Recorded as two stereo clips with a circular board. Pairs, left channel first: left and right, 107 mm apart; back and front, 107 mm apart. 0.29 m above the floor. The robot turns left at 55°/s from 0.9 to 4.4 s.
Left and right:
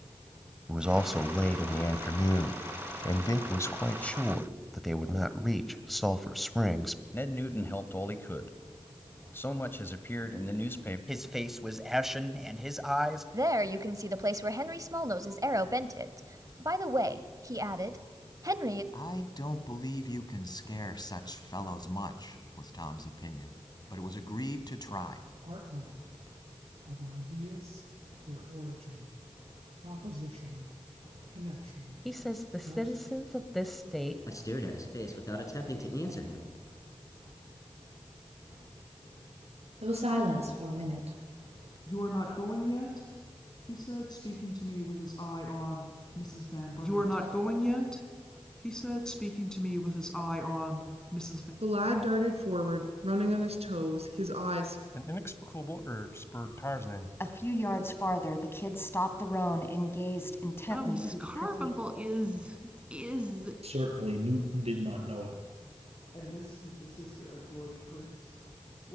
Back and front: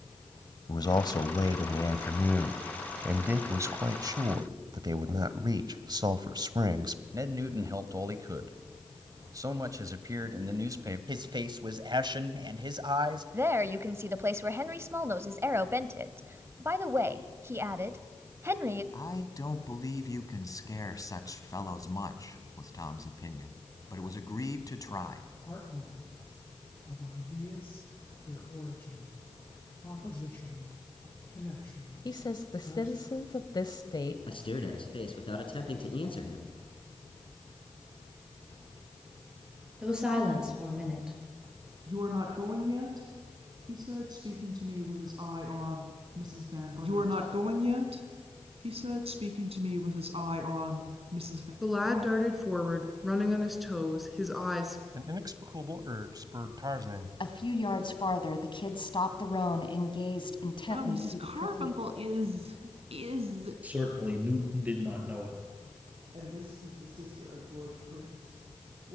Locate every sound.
0.7 s a man speaking: 165° right, 1.3 m; by 7.0 s straight ahead, 1.3 m
7.1 s a man speaking: 35° left, 1.5 m
11.1 s a man speaking: 5° right, 1.4 m
13.3 s a woman speaking: 55° right, 1.2 m
18.9 s a man speaking: 130° left, 2.0 m
25.4 s a man speaking: 110° right, 6 m
32.0 s a woman speaking: straight behind, 1.1 m
34.3 s a man speaking: 145° left, 4 m
39.8 s a woman speaking: 85° right, 6 m
41.9 s a woman speaking: 45° left, 3 m
46.8 s a woman speaking: 5° left, 3.5 m
51.6 s a woman speaking: 90° right, 3 m
54.9 s a man speaking: 35° left, 1.6 m
57.2 s a woman speaking: 155° left, 2.5 m
60.7 s a woman speaking: 10° right, 2.5 m
63.6 s a man speaking: 75° right, 5.5 m
66.1 s a woman speaking: 35° left, 7 m